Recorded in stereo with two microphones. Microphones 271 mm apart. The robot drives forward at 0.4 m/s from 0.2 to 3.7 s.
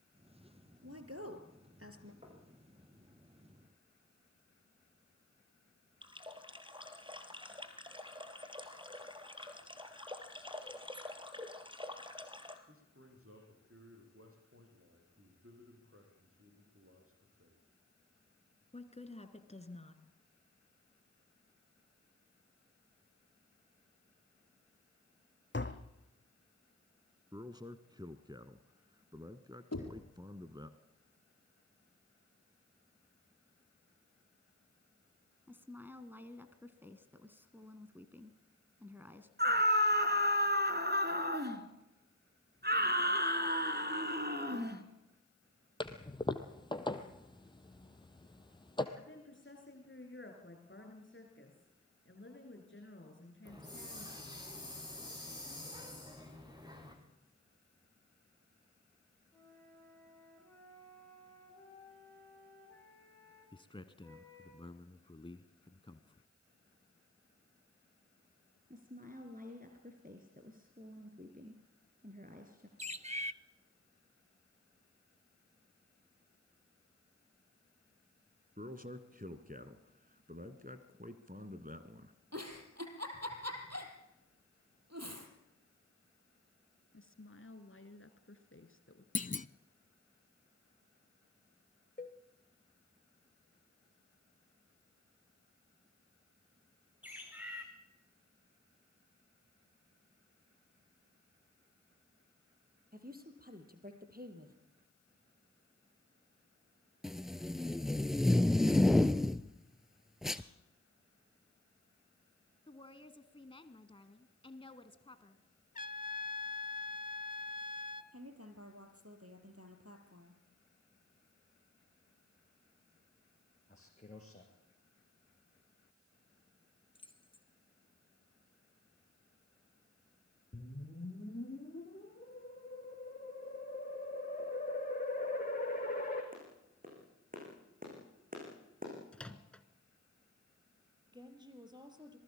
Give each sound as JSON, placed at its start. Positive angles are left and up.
{"t": 0.8, "sound": "a woman speaking", "side_deg": -60, "distance_m": 3.0}
{"t": 2.2, "sound": "knocking", "side_deg": -25, "distance_m": 7.5}
{"t": 6.0, "sound": "a running tap", "side_deg": -20, "distance_m": 2.0}
{"t": 12.7, "sound": "a man speaking", "side_deg": -55, "distance_m": 6.5}
{"t": 18.7, "sound": "a woman speaking", "side_deg": 25, "distance_m": 2.0}
{"t": 25.5, "sound": "tapping", "side_deg": 45, "distance_m": 1.6}
{"t": 27.3, "sound": "a man speaking", "side_deg": -15, "distance_m": 1.1}
{"t": 29.7, "sound": "knocking", "side_deg": 70, "distance_m": 4.0}
{"t": 35.5, "sound": "a woman speaking", "side_deg": -10, "distance_m": 1.6}
{"t": 39.4, "sound": "a scream", "side_deg": -40, "distance_m": 2.5}
{"t": 45.8, "sound": "a toilet flushing", "side_deg": 15, "distance_m": 1.9}
{"t": 49.0, "sound": "a woman speaking", "side_deg": 45, "distance_m": 9.0}
{"t": 53.5, "sound": "a hiss", "side_deg": -15, "distance_m": 5.0}
{"t": 59.3, "sound": "a flute", "side_deg": 5, "distance_m": 9.0}
{"t": 63.5, "sound": "a man speaking", "side_deg": 20, "distance_m": 1.1}
{"t": 68.7, "sound": "a woman speaking", "side_deg": -30, "distance_m": 2.5}
{"t": 72.8, "sound": "a bird", "side_deg": -25, "distance_m": 0.7}
{"t": 78.6, "sound": "a man speaking", "side_deg": -30, "distance_m": 1.7}
{"t": 82.3, "sound": "a giggle", "side_deg": -65, "distance_m": 3.5}
{"t": 86.9, "sound": "a woman speaking", "side_deg": 50, "distance_m": 2.0}
{"t": 89.2, "sound": "a clunk", "side_deg": 30, "distance_m": 0.6}
{"t": 92.0, "sound": "a cowbell", "side_deg": 30, "distance_m": 2.5}
{"t": 97.0, "sound": "a bird", "side_deg": -5, "distance_m": 4.0}
{"t": 102.9, "sound": "a woman speaking", "side_deg": -35, "distance_m": 3.5}
{"t": 107.0, "sound": "tape being pulled", "side_deg": 0, "distance_m": 0.9}
{"t": 112.7, "sound": "a woman speaking", "side_deg": 20, "distance_m": 1.3}
{"t": 115.8, "sound": "a trumpet", "side_deg": 30, "distance_m": 0.9}
{"t": 118.1, "sound": "a woman speaking", "side_deg": -60, "distance_m": 4.0}
{"t": 123.7, "sound": "a man speaking", "side_deg": 30, "distance_m": 3.0}
{"t": 127.0, "sound": "keys jangling", "side_deg": 20, "distance_m": 2.5}
{"t": 130.5, "sound": "a whoosh", "side_deg": 30, "distance_m": 4.5}
{"t": 136.3, "sound": "a clap", "side_deg": -30, "distance_m": 9.0}
{"t": 139.1, "sound": "a microwave", "side_deg": 5, "distance_m": 1.3}
{"t": 141.1, "sound": "a woman speaking", "side_deg": -15, "distance_m": 4.0}